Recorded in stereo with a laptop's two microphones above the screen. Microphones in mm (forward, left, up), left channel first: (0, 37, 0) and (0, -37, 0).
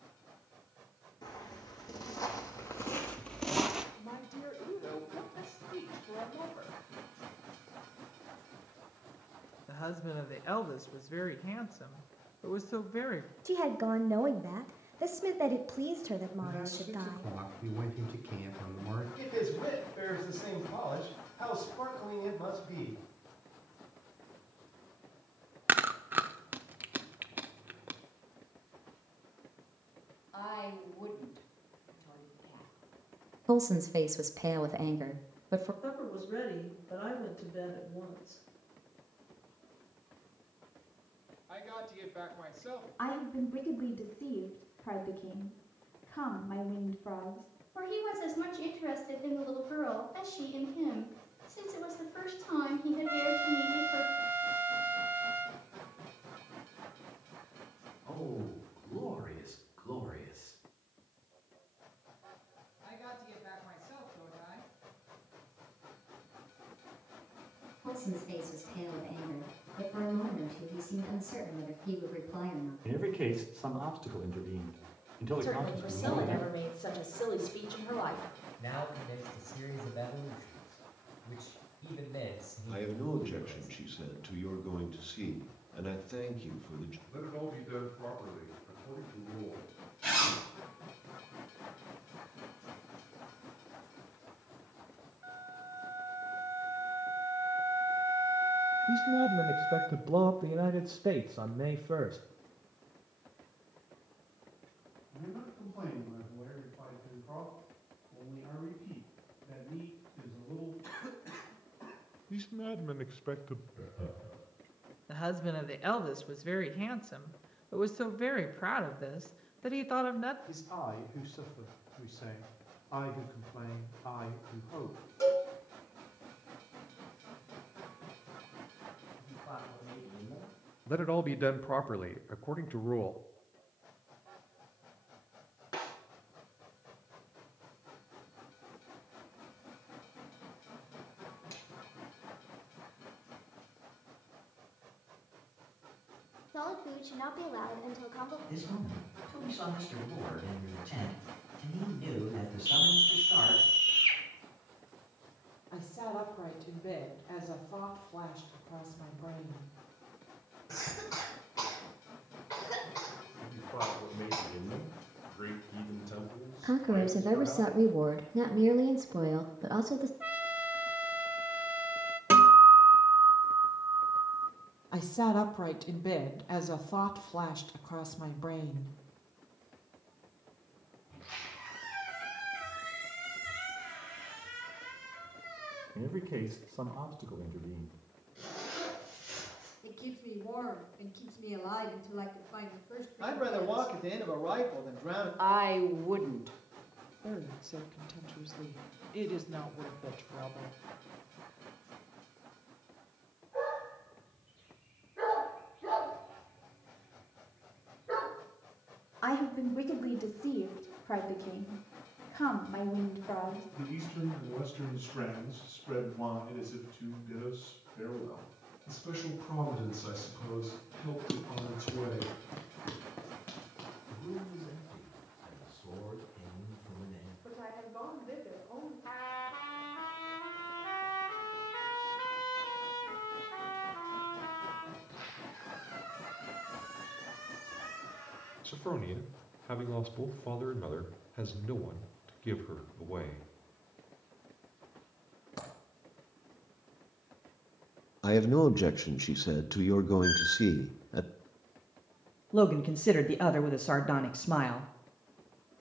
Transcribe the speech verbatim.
My dear Udo, what a speech for a lover. The husband of the eldest was very handsome, but was so very... She had gone knowing that. The smith that it pleased her that Marius should die. At six o'clock we went into camp on the march. If his wit bears the same polish, how sparkling it must be. I wouldn't, retorted the cat. Coulson's face was pale with anger, but for... Supper was ready, but I went to bed at once. I got to get back myself. I have been wickedly deceived, cried the king. Come, my winged frogs. For he was as much interested in the little girl as she in him, since it was the first time he had dared to meet a person. Oh, glorious, glorious. I got to get back myself, don't I? Coulson's face was pale with anger, but for a moment or two he seemed uncertain whether he would reply or not. In every case, some obstacle intervened. Until the Certainly Priscilla never made such a silly speech in her life. Now commenced a series of evolutions, which even then... I have no objection, she said, to your going to sea, and I thank you for the... Let it all be done properly, according to law. These madmen expect to blow up the United States on May first. I'm not complaining, my boy, replied Pencroft. Only I repeat, that meat is a little... These madmen expect to... The husband of the eldest was very handsome, but was so very proud of this that he thought of nothing. It is I who suffer, we say. I who complain, I who hope. Let it all be done properly, according to rule. Solid food should not be allowed until convocation. This moment, Toby saw Mister Lord enter the tent, and he knew that the summons to start... I sat upright in bed as a thought flashed across my brain. You thought what made it in them? Great heathen temples? Conquerors have ever sought reward, not merely in spoil, but also the... I sat upright in bed as a thought flashed across my brain. In every case, some obstacle intervened. It keeps me warm and keeps me alive until I can find the first... I'd rather walk at the end of a rifle than drown... I wouldn't. Bird said contemptuously, it is not worth the trouble. I have been wickedly deceived, cried the king. Come, my winged frogs. The eastern and western strands spread wide as if to bid us farewell. A special providence, I suppose, helped it on its way. The room was empty, and the sword hanging from an end. But I had gone thither only... Sophronia, having lost both father and mother, has no one to give her away. I have no objection, she said, to your going to sea. At... Logan considered the other with a sardonic smile.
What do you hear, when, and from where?
1.2 s footsteps: 70° left (ahead or behind), 3.5 m; by 3.9 s 10° right (ahead or behind), 1.6 m
4.0 s a woman speaking: 55° left (ahead or behind), 2.5 m
9.7 s a woman speaking: 40° left (ahead or behind), 0.7 m
13.4 s a woman speaking: 40° right (ahead or behind), 0.9 m
16.4 s a man speaking: 25° right (ahead or behind), 2 m
19.2 s a man speaking: 75° left (ahead or behind), 5 m
25.7 s chewing: 25° right (ahead or behind), 0.6 m
30.3 s a woman speaking: 60° left (ahead or behind), 4 m
33.5 s a woman speaking: 50° right (ahead or behind), 0.9 m
35.8 s a woman speaking: 40° left (ahead or behind), 5 m
41.5 s a woman speaking: 5° right (ahead or behind), 2.0 m
43.0 s a woman speaking: 35° left (ahead or behind), 2.5 m
47.8 s a woman speaking: 50° left (ahead or behind), 4.5 m
53.0 s a trumpet: 30° right (ahead or behind), 0.7 m
58.0 s a man speaking: 30° left (ahead or behind), 3.5 m
62.8 s a woman speaking: 35° left (ahead or behind), 5.5 m
67.8 s a woman speaking: 10° left (ahead or behind), 8 m
72.8 s a man speaking: 5° right (ahead or behind), 2 m
75.4 s a woman speaking: 85° left, 3 m
78.6 s a man speaking: 55° left (ahead or behind), 4.5 m
82.7 s a man speaking: 10° left (ahead or behind), 1.5 m
87.1 s a man speaking: 20° left (ahead or behind), 8.5 m
90.0 s a zipper: 15° left (ahead or behind), 6.5 m
95.2 s a flute: 40° right (ahead or behind), 1.0 m
98.9 s a man speaking: 75° right (ahead or behind), 0.7 m
105.1 s a man speaking: 15° left (ahead or behind), 4.5 m
110.8 s a cough: 35° left (ahead or behind), 5.5 m
112.3 s a man speaking: 10° left (ahead or behind), 0.8 m
113.8 s laughter: 15° left (ahead or behind), 8 m
115.1 s a woman speaking: 10° left (ahead or behind), 1.0 m
120.5 s a man speaking: 60° left (ahead or behind), 1.9 m
125.2 s a cowbell: 40° left (ahead or behind), 3 m
129.2 s a man speaking: 55° left (ahead or behind), 6.5 m
130.9 s a man speaking: 25° left (ahead or behind), 0.6 m
135.7 s a snare drum: 65° left (ahead or behind), 4.5 m
141.5 s a snare drum: 45° left (ahead or behind), 2.5 m
146.5 s a woman speaking: 65° left (ahead or behind), 2 m
148.5 s a man speaking: 20° left (ahead or behind), 6 m
152.7 s a scream: 80° left, 3.5 m
155.7 s a woman speaking: 80° left, 3 m
160.7 s a cough: 55° left (ahead or behind), 4.5 m
163.4 s a man speaking: 55° left (ahead or behind), 2.5 m
166.6 s a woman speaking: 55° right (ahead or behind), 1.1 m
170.2 s a trumpet: 20° right (ahead or behind), 0.5 m
172.3 s a guitar: 30° right (ahead or behind), 1.0 m
174.9 s a woman speaking: 70° left (ahead or behind), 0.9 m
181.1 s a squeak: 15° left (ahead or behind), 6 m
185.9 s a man speaking: 65° right (ahead or behind), 1.4 m
188.3 s a zipper: 15° left (ahead or behind), 6.5 m
189.8 s a woman speaking: 45° left (ahead or behind), 3 m
193.2 s a man speaking: 5° right (ahead or behind), 2.0 m
195.4 s a woman speaking: 35° right (ahead or behind), 1.5 m
197.2 s a woman speaking: 10° right (ahead or behind), 1.3 m
203.5 s a dog barking: 15° left (ahead or behind), 6 m
209.2 s a woman speaking: 45° left (ahead or behind), 1.7 m
213.8 s a man speaking: 35° left (ahead or behind), 7.5 m
218.9 s a man speaking: 35° left (ahead or behind), 8 m
221.3 s running footsteps: 10° left (ahead or behind), 1.2 m; by 224.0 s 25° left (ahead or behind), 3.5 m
224.1 s a man speaking: 20° left (ahead or behind), 6.5 m
227.4 s a woman speaking: 15° left (ahead or behind), 2.5 m
229.1 s a trumpet: 60° left (ahead or behind), 1.5 m
234.9 s a squeak: 60° left (ahead or behind), 6 m
238.6 s a man speaking: 20° left (ahead or behind), 1.7 m
245.6 s a dropped coin: 60° left (ahead or behind), 2 m
248.2 s a man speaking: 55° left (ahead or behind), 0.7 m
250.2 s a squeak: 20° left (ahead or behind), 7 m
252.5 s a man speaking: 20° left (ahead or behind), 0.5 m